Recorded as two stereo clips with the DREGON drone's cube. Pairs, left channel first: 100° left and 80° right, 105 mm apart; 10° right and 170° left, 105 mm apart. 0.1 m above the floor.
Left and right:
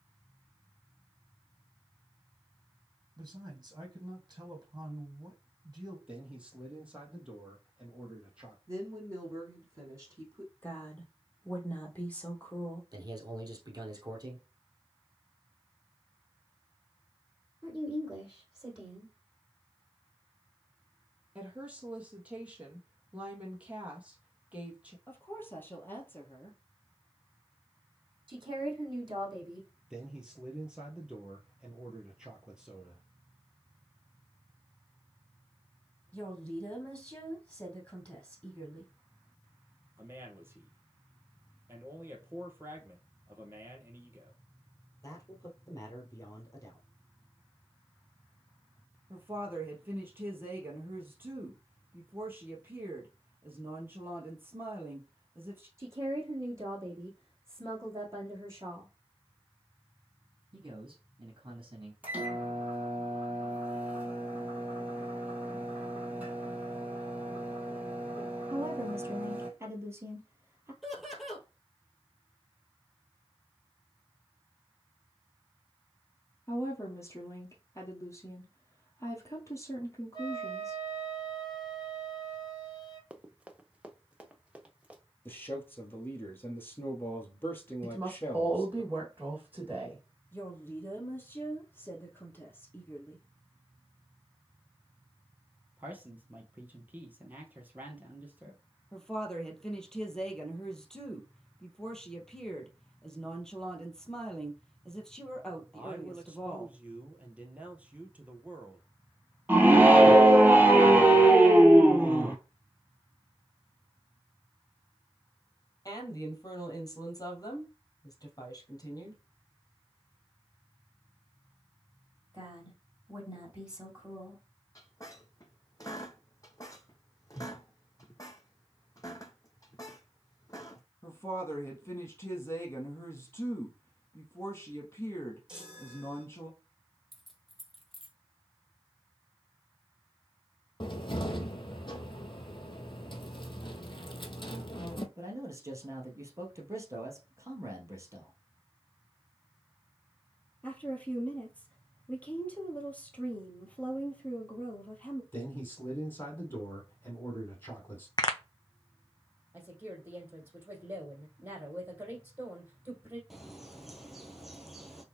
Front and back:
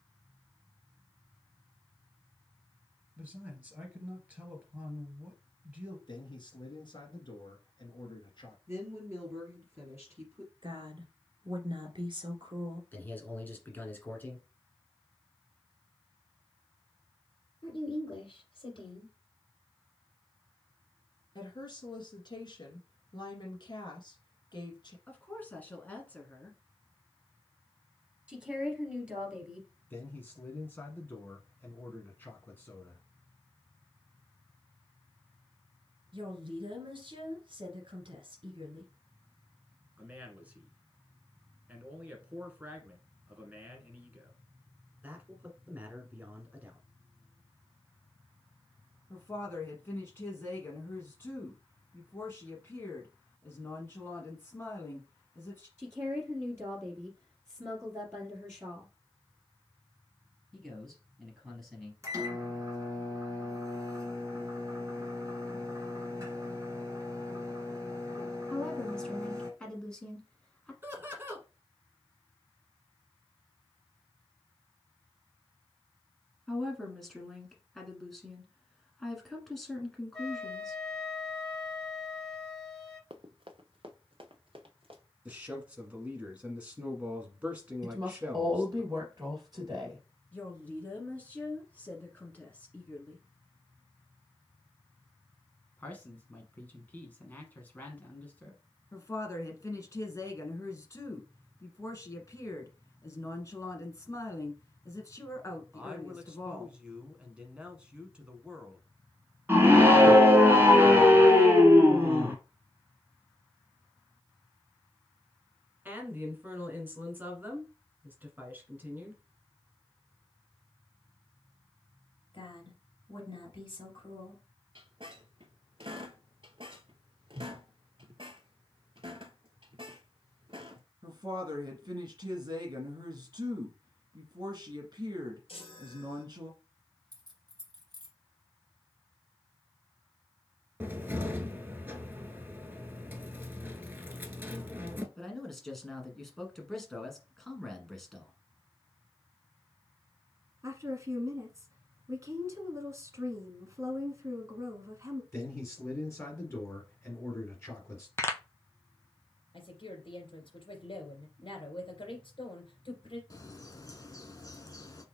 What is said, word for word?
Besides, I could not tell upon what deal. Then he slid inside the door and ordered a truck. Then when Milburn had finished, he put... God would not be so cruel. Then he has only just begun his courting? Aren't you English? Said Dan. At her solicitation, Lyman Cass gave... Ch of course I shall answer her. She carried her new doll baby. Then he slid inside the door and ordered a chocolate soda. Your leader, monsieur? Said the Comtesse eagerly. A man was he, and only a poor fragment of a man in ego. That will put the matter beyond a doubt. Her father had finished his egg and hers too, before she appeared, as nonchalant and smiling as if she... She carried her new doll baby, smuggled up under her shawl. He goes, in a condescending... However, Mister Link, added Lucien, I... However, Mister Link, added Lucien, I have come to certain conclusions. The shouts of the leaders and the snowballs bursting it like shells. It must all be worked off today. Your leader, monsieur? Said the Comtesse eagerly. Parsons might preach in peace, and actors ran to undisturb. Her father had finished his egg and hers too, before she appeared, as nonchalant and smiling as if she were out the I earliest of all. I will expose you and denounce you to the world. And the infernal insolence of them, Mister Fyshe continued. God would not be so cruel. Her father had finished his egg and hers too, before she appeared, as nonchalant. But I noticed just now that you spoke to Bristow as Comrade Bristow. After a few minutes, we came to a little stream flowing through a grove of hemlock. Then he slid inside the door and ordered a chocolate... I secured the entrance, which was low and narrow, with a great stone to... Pre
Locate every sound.
3.2 s a man speaking: 120° right, 2.5 m
6.1 s a man speaking: straight ahead, 1.7 m
8.7 s a woman speaking: 130° right, 2.5 m
10.6 s a woman speaking: 170° left, 1.6 m
12.9 s a man speaking: 75° right, 1.6 m
17.6 s a woman speaking: 10° right, 2.5 m
21.4 s a woman speaking: 5° right, 1.6 m
25.1 s a woman speaking: 50° left, 1.5 m
28.3 s a woman speaking: 115° right, 2.5 m
29.9 s a man speaking: 15° right, 1.1 m
36.1 s a woman speaking: 175° left, 2.5 m
40.0 s a man speaking: 125° right, 1.3 m
45.0 s a man speaking: 110° left, 1.5 m
49.1 s a woman speaking: 45° right, 1.4 m
55.8 s a woman speaking: 130° right, 1.9 m
60.5 s a man speaking: 105° right, 2 m
62.0 s a microwave: 145° right, 1.6 m
68.5 s a woman speaking: 80° right, 1.5 m
70.8 s laughter: 165° right, 1.2 m
76.5 s a woman speaking: 75° left, 1.3 m
80.1 s a flute: 70° left, 2.0 m
83.1 s running footsteps: 155° right, 0.8 m
85.2 s a man speaking: 115° left, 1.2 m
87.8 s a woman speaking: 150° right, 2 m
90.3 s a woman speaking: 50° left, 1.6 m
95.8 s a man speaking: 50° right, 1.2 m
98.9 s a woman speaking: 20° left, 1.3 m
105.7 s a man speaking: 130° right, 1.1 m
109.5 s a scream: 135° right, 1.3 m
115.8 s a woman speaking: 110° left, 1.6 m
122.3 s a woman speaking: 5° right, 2.5 m
124.8 s a squeak: 150° left, 0.6 m
131.0 s a woman speaking: 155° left, 2 m
135.5 s a chime: straight ahead, 1.8 m
137.1 s keys jangling: 170° right, 1.3 m
140.8 s a cupboard door: 105° left, 0.6 m
145.2 s a man speaking: 95° right, 1.4 m
150.6 s a woman speaking: 160° left, 1.3 m
155.3 s a man speaking: 40° left, 2.5 m
158.2 s a pop: 50° left, 0.6 m
159.5 s a woman speaking: 10° right, 2.5 m
163.3 s a bird: 5° left, 0.8 m